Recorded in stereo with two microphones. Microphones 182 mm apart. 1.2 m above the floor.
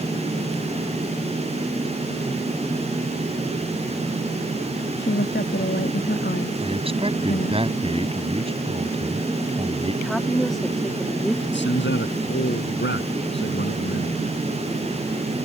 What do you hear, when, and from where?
5.0 s a woman speaking: 75° left (ahead or behind)
6.6 s a man speaking: 30° right (ahead or behind)
10.0 s a woman speaking: centre (ahead or behind)
11.4 s a man speaking: 85° left